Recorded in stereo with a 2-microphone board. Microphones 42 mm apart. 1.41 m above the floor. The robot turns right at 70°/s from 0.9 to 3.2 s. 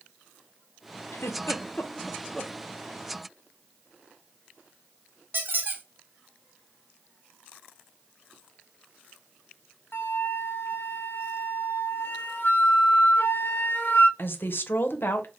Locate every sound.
1.1 s a giggle: 85° left, 0.6 m; by 2.5 s 5° right (ahead or behind), 0.6 m
5.3 s a squeak: 50° right (ahead or behind), 0.9 m
9.9 s a flute: 60° left (ahead or behind), 0.7 m
14.2 s a woman speaking: 55° left (ahead or behind), 0.8 m